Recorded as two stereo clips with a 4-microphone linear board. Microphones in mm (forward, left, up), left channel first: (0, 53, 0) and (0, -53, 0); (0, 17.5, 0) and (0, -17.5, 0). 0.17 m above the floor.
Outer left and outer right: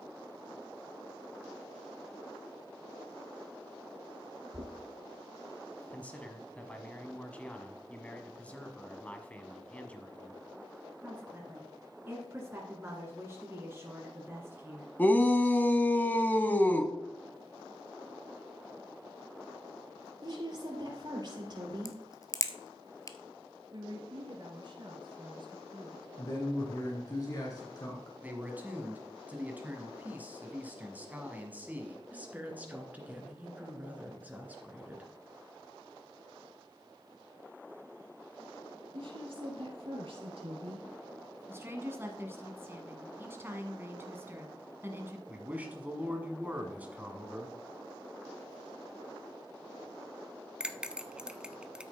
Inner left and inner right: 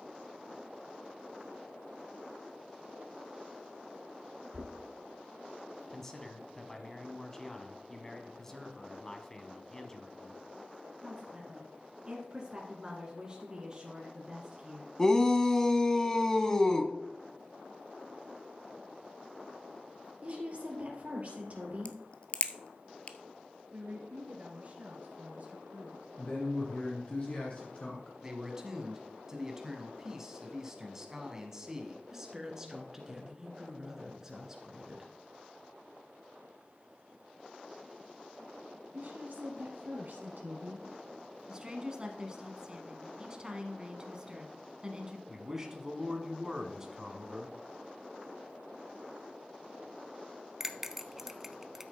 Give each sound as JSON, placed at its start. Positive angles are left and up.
{"t": 4.5, "sound": "knocking", "side_deg": -65, "distance_m": 1.6}
{"t": 5.9, "sound": "a man speaking", "side_deg": 15, "distance_m": 1.2}
{"t": 11.0, "sound": "a woman speaking", "side_deg": -20, "distance_m": 2.0}
{"t": 15.0, "sound": "a shout", "side_deg": 20, "distance_m": 1.0}
{"t": 20.2, "sound": "a woman speaking", "side_deg": -45, "distance_m": 4.0}
{"t": 21.9, "sound": "a crack", "side_deg": 35, "distance_m": 0.9}
{"t": 23.7, "sound": "a woman speaking", "side_deg": -50, "distance_m": 3.5}
{"t": 26.2, "sound": "a man speaking", "side_deg": 40, "distance_m": 2.0}
{"t": 28.2, "sound": "a man speaking", "side_deg": -15, "distance_m": 1.7}
{"t": 32.1, "sound": "a woman speaking", "side_deg": -15, "distance_m": 2.5}
{"t": 38.9, "sound": "a woman speaking", "side_deg": -65, "distance_m": 3.5}
{"t": 41.5, "sound": "a woman speaking", "side_deg": -25, "distance_m": 1.4}
{"t": 45.3, "sound": "a man speaking", "side_deg": -15, "distance_m": 1.7}
{"t": 50.6, "sound": "a bell", "side_deg": -10, "distance_m": 0.7}